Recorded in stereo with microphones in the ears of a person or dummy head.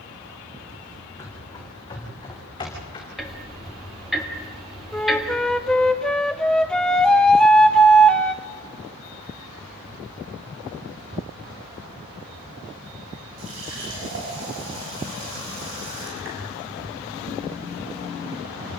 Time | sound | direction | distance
1.2 | running footsteps | 15° left (ahead or behind) | 7 m
3.2 | ticking | 5° right (ahead or behind) | 3.5 m
4.9 | a flute | centre (ahead or behind) | 1.1 m
13.4 | a running tap | 75° right (ahead or behind) | 8 m